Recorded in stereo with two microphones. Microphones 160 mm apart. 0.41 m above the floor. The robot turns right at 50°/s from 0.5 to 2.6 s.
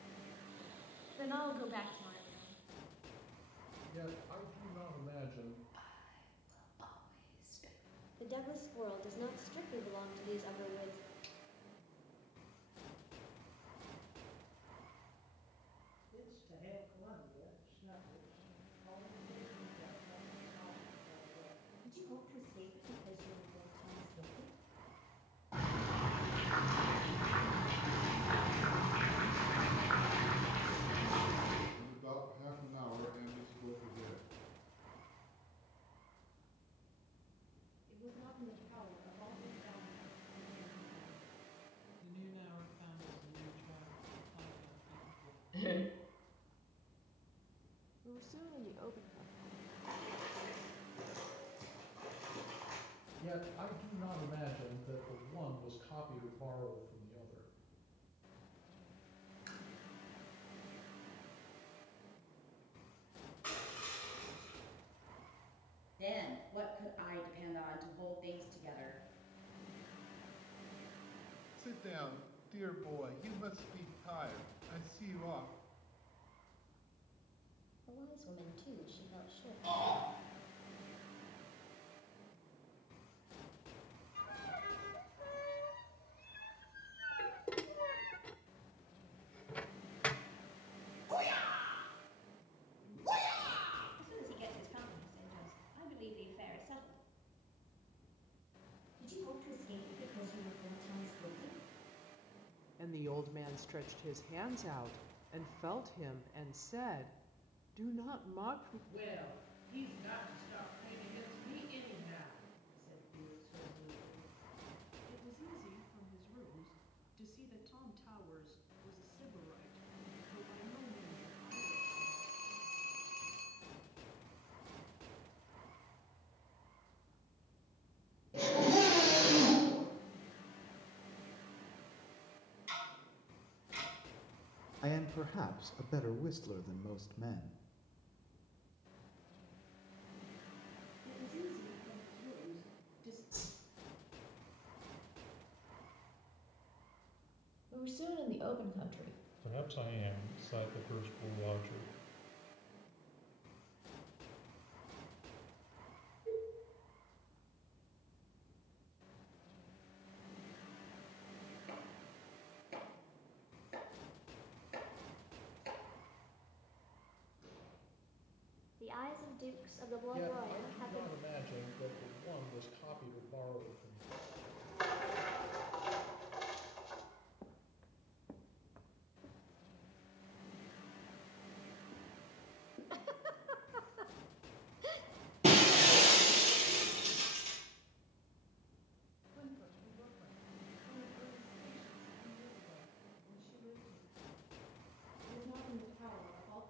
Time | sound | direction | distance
1.2 | a woman speaking | 25° right | 2 m
3.9 | a man speaking | 20° right (ahead or behind) | 2 m
5.7 | whispering | 50° right (ahead or behind) | 8 m
8.2 | a woman speaking | 30° left (ahead or behind) | 1.4 m
11.2 | a finger snap | 35° right (ahead or behind) | 0.9 m
16.1 | a man speaking | 50° right (ahead or behind) | 7.5 m
21.8 | a woman speaking | 25° right (ahead or behind) | 2 m
25.5 | boiling | 15° right (ahead or behind) | 7 m
31.8 | a man speaking | 60° right (ahead or behind) | 3 m
37.9 | a woman speaking | 50° right (ahead or behind) | 5.5 m
42.0 | a woman speaking | 45° right (ahead or behind) | 3.5 m
45.5 | laughter | 25° left (ahead or behind) | 2.0 m
48.0 | a woman speaking | 20° right (ahead or behind) | 0.9 m
49.4 | a drawer | 15° right (ahead or behind) | 7.5 m
53.2 | a man speaking | 5° right (ahead or behind) | 2 m
59.5 | tapping | 75° right (ahead or behind) | 3 m
63.4 | crushing | 10° left (ahead or behind) | 5.5 m
66.0 | a woman speaking | 70° right (ahead or behind) | 3 m
71.6 | a man speaking | 5° right (ahead or behind) | 1.8 m
77.9 | a woman speaking | 35° left (ahead or behind) | 1.8 m
79.6 | a shout | 50° right (ahead or behind) | 7.5 m
84.2 | a violin | 75° left (ahead or behind) | 0.5 m
87.2 | dishes clattering | 10° left (ahead or behind) | 0.6 m
91.1 | a shout | 20° right (ahead or behind) | 3.5 m
94.0 | a woman speaking | 50° right (ahead or behind) | 2.5 m
99.0 | a woman speaking | 15° right (ahead or behind) | 9 m
102.8 | a woman speaking | 20° right (ahead or behind) | 0.8 m
108.9 | a woman speaking | 65° right (ahead or behind) | 5 m
115.1 | a woman speaking | centre (ahead or behind) | 3.5 m
121.5 | a phone ringing | 55° right (ahead or behind) | 3 m
128.3 | a scream | 35° right (ahead or behind) | 8 m
132.7 | ticking | 15° right (ahead or behind) | 4 m
134.8 | a man speaking | 25° left (ahead or behind) | 1.0 m
141.1 | a woman speaking | 80° right | 4.5 m
143.3 | a whoosh | 15° right (ahead or behind) | 4 m
147.7 | a woman speaking | 30° right (ahead or behind) | 2 m
149.4 | a man speaking | 45° left (ahead or behind) | 1.5 m
156.2 | a cowbell | 65° right (ahead or behind) | 3.5 m
161.7 | chopping | 75° right (ahead or behind) | 4 m
167.4 | an explosion | 10° right (ahead or behind) | 8 m
168.8 | a woman speaking | 10° right (ahead or behind) | 1.1 m
170.1 | a man speaking | 55° left (ahead or behind) | 1.6 m
174.1 | a rattle | centre (ahead or behind) | 1.8 m
177.4 | footsteps | 20° left (ahead or behind) | 1.7 m
182.9 | a giggle | 25° right (ahead or behind) | 0.8 m
185.4 | breaking glass | 45° right (ahead or behind) | 4.5 m
189.3 | a woman speaking | 5° right (ahead or behind) | 1.8 m
195.2 | a woman speaking | 35° right (ahead or behind) | 9 m